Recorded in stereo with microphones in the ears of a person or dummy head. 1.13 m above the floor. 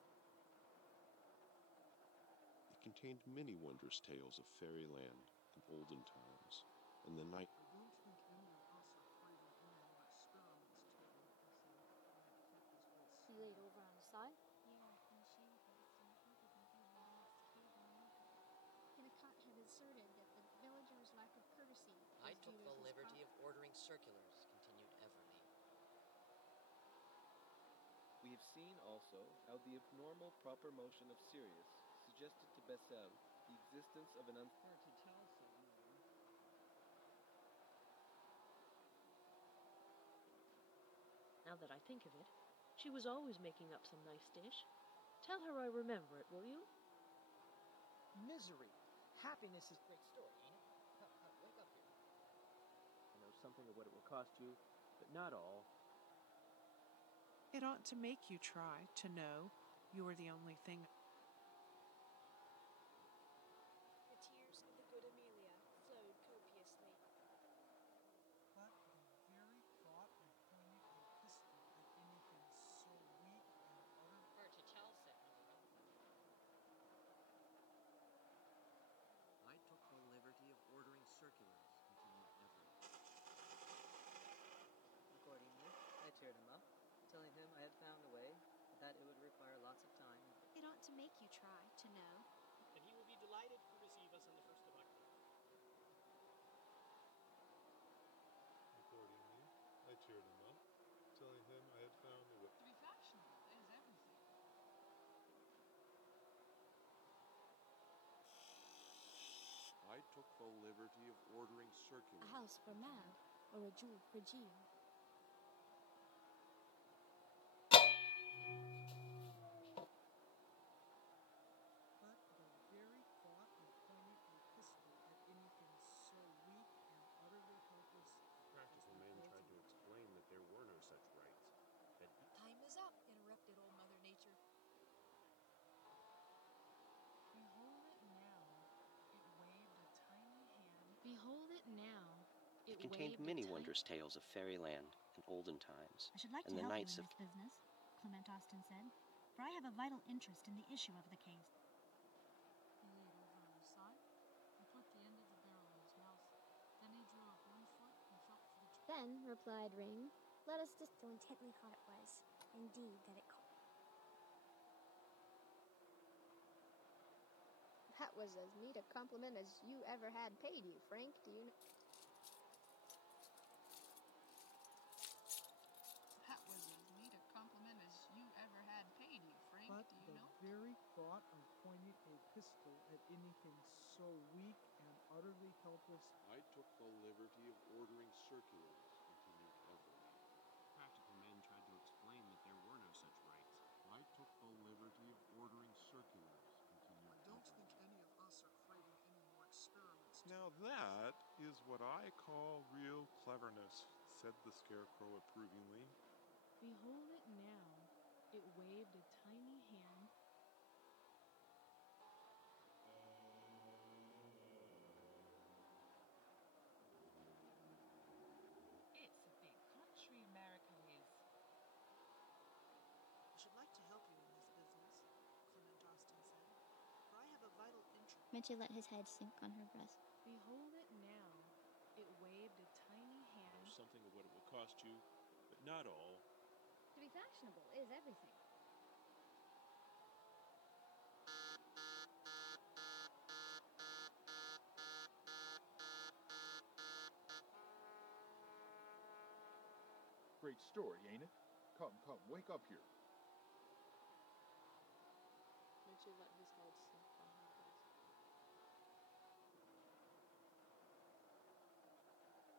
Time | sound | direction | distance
2.7 | a man speaking | 25° left (ahead or behind) | ?
7.6 | a woman speaking | 70° left (ahead or behind) | ?
13.3 | a woman speaking | 25° right (ahead or behind) | ?
14.6 | a woman speaking | 85° left | ?
19.0 | a woman speaking | 20° right (ahead or behind) | ?
22.2 | a man speaking | 60° right (ahead or behind) | ?
28.2 | a man speaking | 5° right (ahead or behind) | ?
34.6 | a woman speaking | 70° right (ahead or behind) | ?
41.5 | a woman speaking | 10° left (ahead or behind) | ?
48.1 | a man speaking | 15° left (ahead or behind) | ?
49.9 | a man speaking | 25° right (ahead or behind) | ?
53.1 | a man speaking | 25° right (ahead or behind) | ?
57.5 | a woman speaking | 50° right (ahead or behind) | ?
64.1 | a woman speaking | 35° right (ahead or behind) | ?
68.5 | a woman speaking | 60° right (ahead or behind) | ?
74.4 | a woman speaking | 40° right (ahead or behind) | ?
79.4 | a man speaking | 50° left (ahead or behind) | ?
82.8 | sawing | 45° right (ahead or behind) | ?
85.1 | a man speaking | 20° left (ahead or behind) | ?
90.5 | a woman speaking | 70° left (ahead or behind) | ?
92.7 | a man speaking | 45° right (ahead or behind) | ?
98.7 | a man speaking | 60° left (ahead or behind) | ?
102.6 | a woman speaking | 90° left | ?
108.2 | sawing | 40° left (ahead or behind) | ?
109.8 | a man speaking | 15° right (ahead or behind) | ?
112.2 | a woman speaking | 15° right (ahead or behind) | ?
117.7 | a bell | 35° left (ahead or behind) | ?
122.0 | a woman speaking | 65° right (ahead or behind) | ?
128.5 | a man speaking | 55° right (ahead or behind) | ?
132.3 | a woman speaking | 85° right | ?
137.3 | a woman speaking | 65° right (ahead or behind) | ?
141.0 | a woman speaking | 60° right (ahead or behind) | ?
142.7 | a man speaking | centre (ahead or behind) | ?
146.1 | a woman speaking | centre (ahead or behind) | ?
152.8 | a woman speaking | 80° right | ?
158.9 | a woman speaking | 15° right (ahead or behind) | ?
161.0 | a woman speaking | 15° right (ahead or behind) | ?
162.4 | tapping | 20° left (ahead or behind) | ?
167.9 | a woman speaking | 15° left (ahead or behind) | ?
171.6 | keys jangling | 55° left (ahead or behind) | ?
176.2 | a woman speaking | 85° left | ?
179.7 | a woman speaking | 70° left (ahead or behind) | ?
186.2 | a man speaking | 50° left (ahead or behind) | ?
190.8 | a man speaking | 35° left (ahead or behind) | ?
193.8 | a man speaking | 30° right (ahead or behind) | ?
197.1 | a woman speaking | 85° right | ?
200.2 | a man speaking | 65° left (ahead or behind) | ?
206.6 | a woman speaking | 65° left (ahead or behind) | ?
212.8 | singing | 40° right (ahead or behind) | ?
218.9 | a woman speaking | 5° right (ahead or behind) | ?
223.3 | a woman speaking | 80° right | ?
228.3 | a woman speaking | 35° left (ahead or behind) | ?
230.2 | a woman speaking | 55° right (ahead or behind) | ?
233.5 | a man speaking | 40° right (ahead or behind) | ?
237.0 | a woman speaking | 45° right (ahead or behind) | ?
241.3 | an alarm | 20° right (ahead or behind) | ?
247.5 | a trumpet | 50° left (ahead or behind) | ?
250.4 | a man speaking | centre (ahead or behind) | ?
255.8 | a woman speaking | 25° left (ahead or behind) | ?